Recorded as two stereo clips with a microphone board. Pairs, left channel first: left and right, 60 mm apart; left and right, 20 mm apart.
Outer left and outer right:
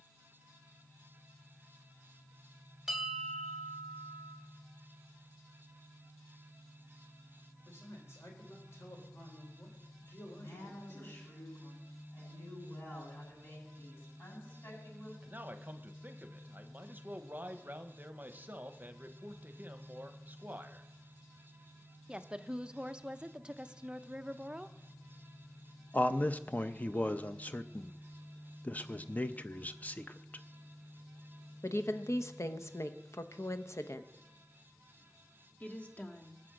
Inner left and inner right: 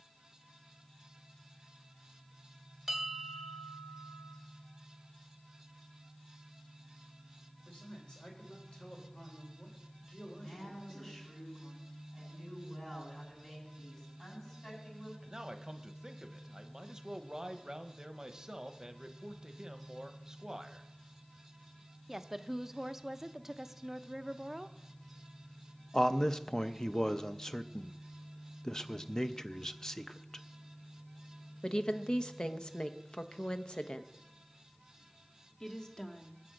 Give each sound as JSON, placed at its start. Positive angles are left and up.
{"t": 2.9, "sound": "a bell", "side_deg": -10, "distance_m": 1.2}
{"t": 7.6, "sound": "a man speaking", "side_deg": 50, "distance_m": 4.0}
{"t": 10.3, "sound": "a woman speaking", "side_deg": 35, "distance_m": 8.5}
{"t": 15.2, "sound": "a man speaking", "side_deg": -30, "distance_m": 0.9}
{"t": 22.1, "sound": "a woman speaking", "side_deg": -15, "distance_m": 0.6}
{"t": 25.9, "sound": "a man speaking", "side_deg": 25, "distance_m": 0.6}
{"t": 31.6, "sound": "a woman speaking", "side_deg": 50, "distance_m": 0.8}
{"t": 35.6, "sound": "a woman speaking", "side_deg": 25, "distance_m": 1.5}